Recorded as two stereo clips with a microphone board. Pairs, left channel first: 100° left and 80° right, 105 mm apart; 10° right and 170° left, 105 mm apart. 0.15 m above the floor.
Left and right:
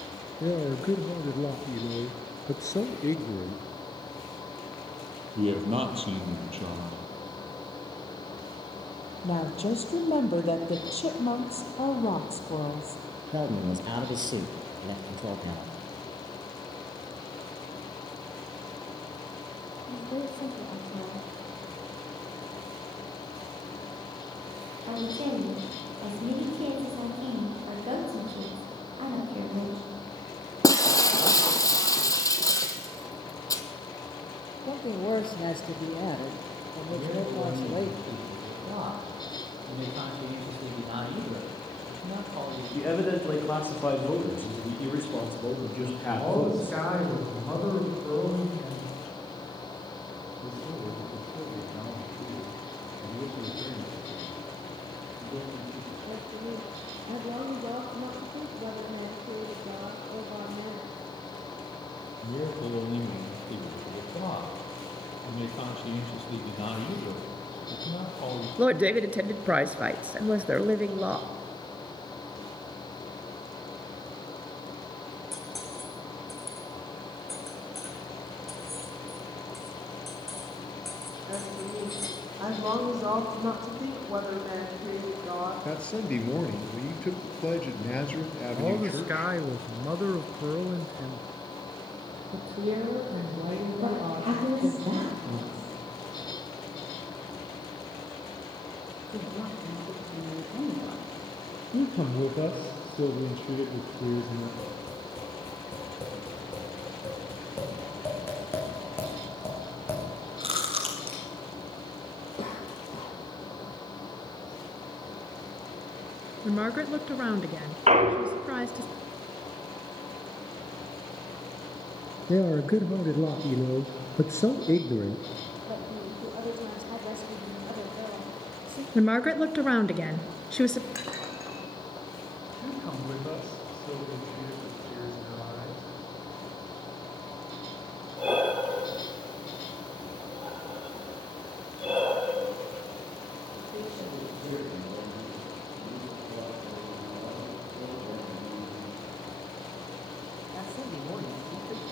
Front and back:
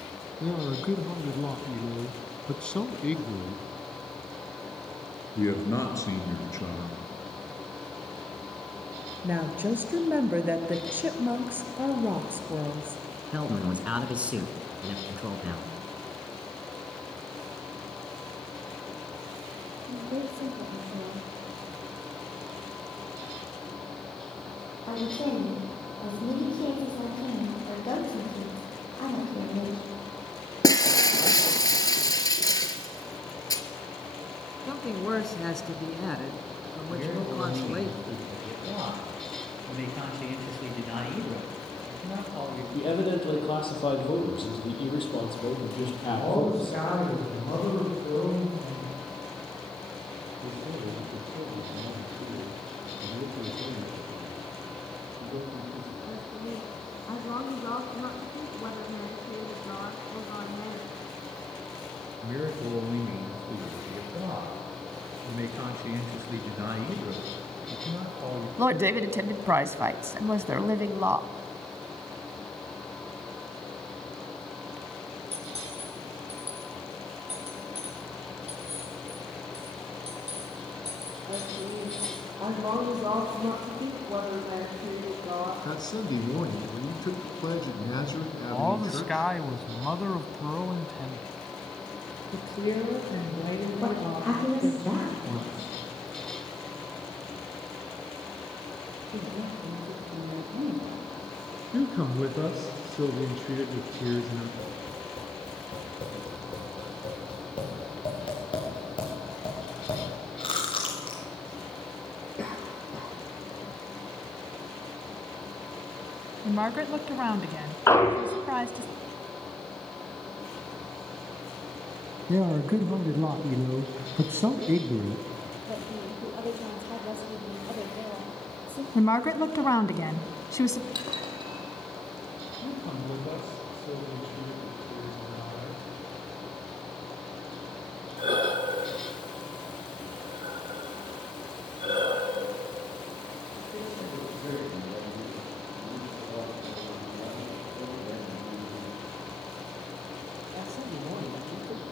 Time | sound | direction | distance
0.4 | a man speaking | 65° left | 1.4 m
5.3 | a man speaking | 70° right | 3.5 m
9.2 | a woman speaking | 100° left | 2.5 m
13.3 | a man speaking | 115° right | 2.5 m
19.9 | a woman speaking | 150° left | 5 m
24.9 | a woman speaking | 55° right | 9 m
30.6 | breaking glass | 45° left | 1.8 m
34.7 | a man speaking | 75° left | 2.0 m
36.9 | a man speaking | 95° right | 5 m
42.7 | a man speaking | 30° left | 6.5 m
46.1 | a man speaking | 15° left | 7 m
50.4 | a man speaking | 175° right | 5 m
56.0 | a woman speaking | 65° right | 2 m
62.2 | a man speaking | 105° left | 3.5 m
68.6 | a woman speaking | 145° right | 1.2 m
75.3 | cutlery clinking | 170° right | 5 m
81.3 | a woman speaking | 135° right | 6.5 m
85.7 | a man speaking | 25° left | 2.5 m
88.5 | a man speaking | 95° right | 1.1 m
92.3 | a woman speaking | 65° right | 5 m
93.8 | a woman speaking | 95° right | 7.5 m
99.1 | a woman speaking | 170° left | 4.5 m
101.7 | a man speaking | 80° left | 2 m
104.6 | tapping | 30° left | 10 m
110.4 | chewing | 50° right | 6 m
112.4 | a cough | 70° left | 3.5 m
116.4 | a woman speaking | 135° right | 1.1 m
117.9 | a clunk | 75° right | 2.5 m
122.3 | a man speaking | 125° left | 1.2 m
125.7 | a woman speaking | 115° right | 5 m
128.9 | a woman speaking | 20° left | 1.2 m
130.9 | dishes clattering | 140° right | 4.5 m
132.6 | a man speaking | 20° left | 6.5 m
138.2 | breathing | 155° right | 2 m
143.6 | a man speaking | 75° right | 10 m
150.5 | a man speaking | 175° left | 6.5 m